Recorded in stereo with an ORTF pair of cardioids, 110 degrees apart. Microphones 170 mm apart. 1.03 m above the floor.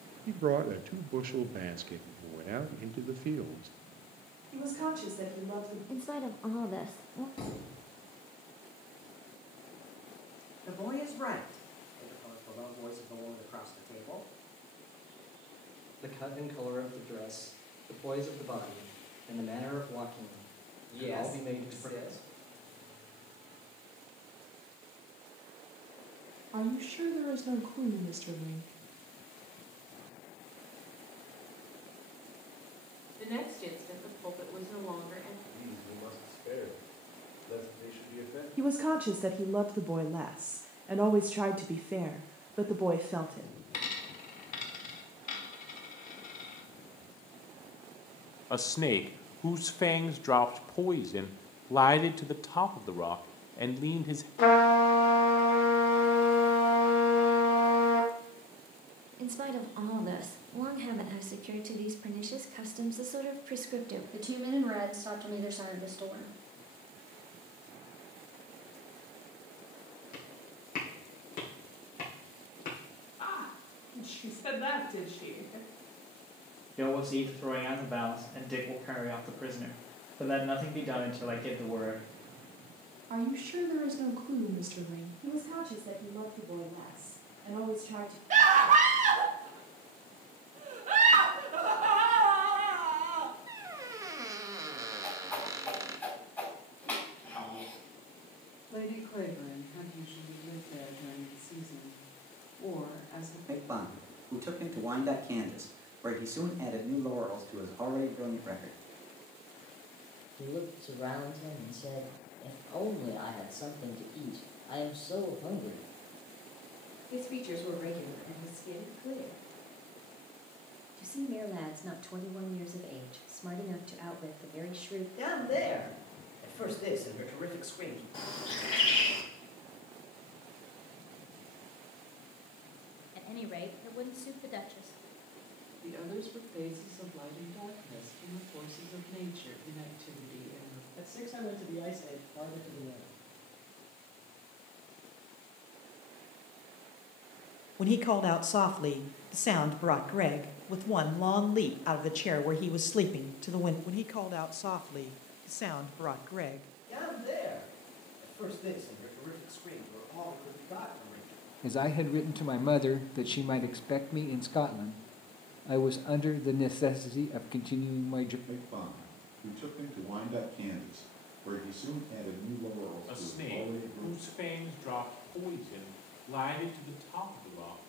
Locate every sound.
0.3 s a man speaking: 55° right, 0.7 m
4.5 s a woman speaking: 65° right, 4 m
5.9 s a woman speaking: 5° left, 0.6 m
7.4 s a thud: 30° left, 3.5 m
10.7 s a man speaking: 15° left, 2.5 m
16.0 s a man speaking: 5° left, 3.5 m
20.9 s a man speaking: 15° left, 4 m
26.5 s a woman speaking: 35° right, 1.8 m
33.2 s a woman speaking: 10° left, 3.5 m
35.4 s a man speaking: 60° left, 4 m
38.6 s a woman speaking: 10° right, 0.7 m
43.7 s a dropped coin: 50° left, 1.4 m
48.5 s a man speaking: 20° left, 0.5 m
54.4 s a trumpet: 70° left, 2 m
59.2 s a woman speaking: 50° right, 1.3 m
64.1 s a woman speaking: 25° right, 2.5 m
70.1 s footsteps: 50° left, 3.5 m
73.2 s a woman speaking: 35° left, 4.5 m
76.8 s a man speaking: straight ahead, 1.6 m
83.1 s a woman speaking: 55° right, 2.5 m
85.2 s a woman speaking: 45° right, 1.9 m
88.3 s a scream: 45° right, 1.4 m
93.5 s a squeak: 20° right, 0.7 m
95.0 s a whoosh: 10° left, 4.5 m
98.7 s a woman speaking: 30° left, 3 m
103.5 s a man speaking: 15° right, 2.0 m
110.4 s a man speaking: 30° left, 3.5 m
117.1 s a woman speaking: 65° left, 3.5 m
121.0 s a woman speaking: 5° right, 1.9 m
125.2 s a man speaking: 40° left, 3.5 m
128.1 s a bird: 35° left, 4 m
133.2 s a woman speaking: 65° left, 1.2 m
135.8 s a woman speaking: 10° right, 3 m
141.0 s a man speaking: 20° left, 3 m
147.8 s a man speaking: 45° left, 0.9 m
153.8 s a man speaking: 65° left, 0.6 m
156.9 s a man speaking: 35° left, 4.5 m
161.6 s a man speaking: 25° left, 0.6 m
168.5 s a man speaking: 45° right, 2.5 m
173.1 s a man speaking: 70° left, 2.5 m